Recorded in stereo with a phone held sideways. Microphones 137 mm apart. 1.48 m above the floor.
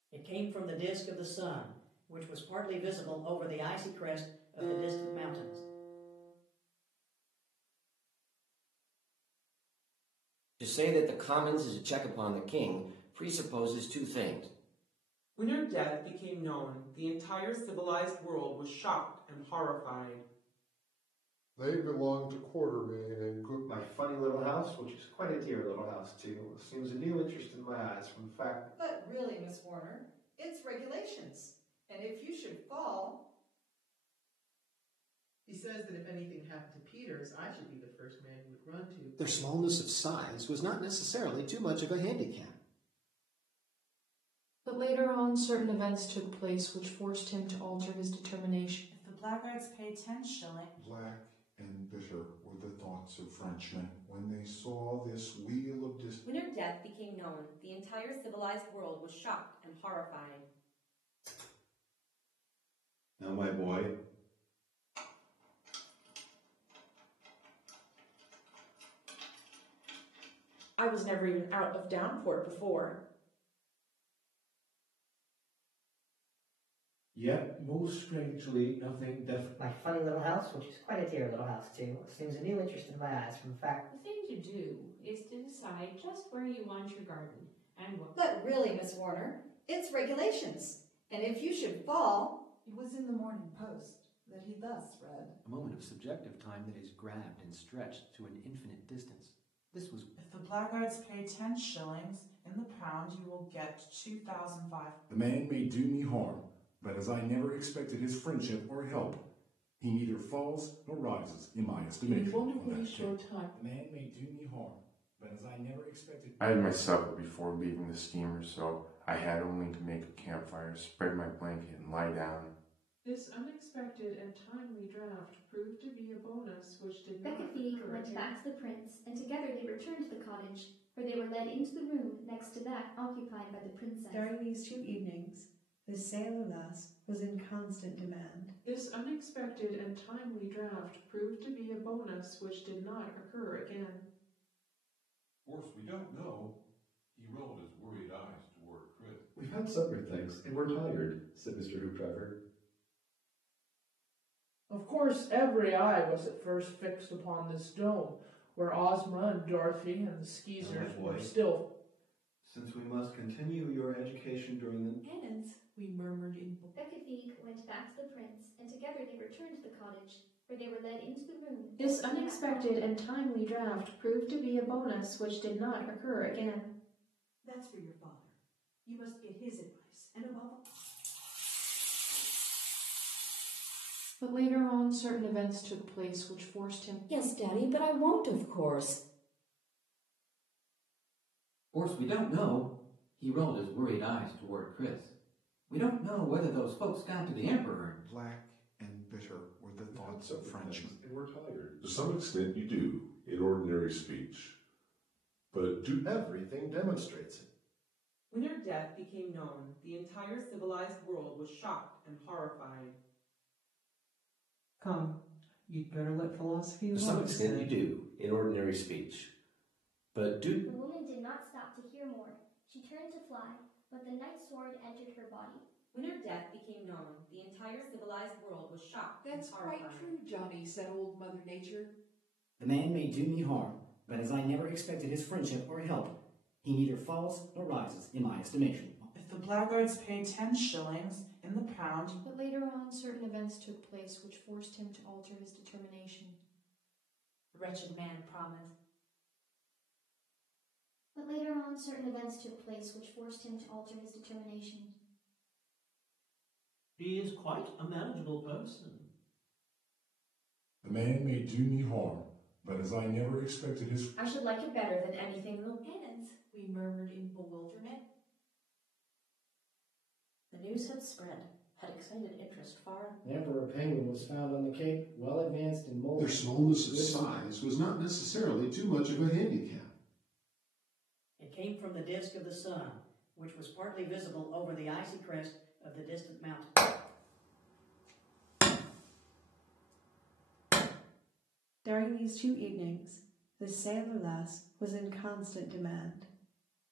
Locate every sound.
0.1 s a man speaking: 50° right (ahead or behind), 1.0 m
4.6 s a guitar: 45° left (ahead or behind), 1.5 m
10.6 s a man speaking: 50° right (ahead or behind), 0.5 m
15.4 s a woman speaking: 30° left (ahead or behind), 1.1 m
21.6 s a man speaking: 30° left (ahead or behind), 0.6 m
23.7 s a man speaking: 55° left (ahead or behind), 1.9 m
28.8 s a woman speaking: 55° right (ahead or behind), 1.2 m
35.5 s a woman speaking: 80° right, 1.6 m
39.2 s a man speaking: 30° right (ahead or behind), 0.5 m
44.7 s a woman speaking: 30° right (ahead or behind), 0.7 m
48.9 s a woman speaking: 25° left (ahead or behind), 1.3 m
50.8 s a man speaking: 50° left (ahead or behind), 1.6 m
56.3 s a woman speaking: 70° left (ahead or behind), 0.8 m
61.2 s a finger snap: 30° left (ahead or behind), 1.2 m
63.2 s a man speaking: 60° right (ahead or behind), 0.8 m
65.0 s keys jangling: 60° right (ahead or behind), 0.9 m
70.8 s a woman speaking: 55° left (ahead or behind), 0.7 m
77.2 s a man speaking: 85° left, 1.8 m
79.6 s a man speaking: 70° right (ahead or behind), 1.4 m
83.9 s a woman speaking: 50° left (ahead or behind), 1.6 m
88.2 s a woman speaking: 75° left (ahead or behind), 0.7 m
92.7 s a woman speaking: 45° right (ahead or behind), 1.1 m
95.5 s a man speaking: centre (ahead or behind), 0.6 m
100.2 s a woman speaking: 30° left (ahead or behind), 1.3 m
105.1 s a man speaking: 20° right (ahead or behind), 0.5 m
112.1 s a woman speaking: 60° left (ahead or behind), 1.6 m
113.5 s a man speaking: 70° right (ahead or behind), 1.3 m
116.4 s a man speaking: 10° left (ahead or behind), 0.7 m
123.0 s a woman speaking: 45° left (ahead or behind), 1.8 m
127.2 s a woman speaking: 25° left (ahead or behind), 0.8 m
134.1 s a woman speaking: 65° left (ahead or behind), 0.8 m
138.7 s a woman speaking: 70° left (ahead or behind), 1.3 m
145.5 s a man speaking: 80° left, 2 m
149.4 s a man speaking: 80° left, 1.9 m
154.7 s a woman speaking: 75° right (ahead or behind), 0.7 m
160.6 s a man speaking: 80° left, 1.6 m
165.0 s a woman speaking: 65° right (ahead or behind), 0.6 m
166.8 s a woman speaking: 45° left (ahead or behind), 1.7 m
171.8 s a woman speaking: 35° left (ahead or behind), 1.0 m
177.4 s a woman speaking: 60° left (ahead or behind), 1.1 m
180.7 s a running tap: 45° right (ahead or behind), 0.6 m
184.2 s a woman speaking: 20° right (ahead or behind), 0.5 m
187.1 s a woman speaking: 60° left (ahead or behind), 0.6 m
191.7 s a man speaking: 40° left (ahead or behind), 1.8 m
198.0 s a man speaking: 5° left (ahead or behind), 0.5 m
199.9 s a man speaking: 75° left (ahead or behind), 2.0 m
201.8 s a man speaking: 40° right (ahead or behind), 0.9 m
206.1 s a man speaking: 25° right (ahead or behind), 0.8 m
208.3 s a woman speaking: 65° left (ahead or behind), 1.4 m
214.8 s a woman speaking: 15° left (ahead or behind), 1.1 m
216.9 s a man speaking: 50° right (ahead or behind), 0.8 m
220.7 s a woman speaking: 85° left, 1.7 m
225.9 s a woman speaking: 55° left (ahead or behind), 1.7 m
229.2 s a woman speaking: 70° left (ahead or behind), 0.7 m
232.6 s a man speaking: 70° right (ahead or behind), 0.8 m
239.2 s a woman speaking: 65° right (ahead or behind), 1.3 m
242.2 s a woman speaking: 60° right (ahead or behind), 0.6 m
247.5 s a woman speaking: 40° left (ahead or behind), 1.1 m
251.2 s a woman speaking: 40° left (ahead or behind), 1.1 m
257.0 s a man speaking: 80° left, 1.5 m
260.8 s a man speaking: 60° right (ahead or behind), 1.4 m
264.2 s a woman speaking: 65° left (ahead or behind), 1.3 m
265.8 s a woman speaking: 60° left (ahead or behind), 2 m
270.5 s a woman speaking: 35° left (ahead or behind), 0.9 m
273.2 s a man speaking: 65° left (ahead or behind), 0.9 m
276.2 s a man speaking: 35° left (ahead or behind), 1.5 m
281.4 s a man speaking: 60° left (ahead or behind), 1.5 m
286.8 s hammering: 15° left (ahead or behind), 0.6 m
291.9 s a woman speaking: 35° right (ahead or behind), 0.6 m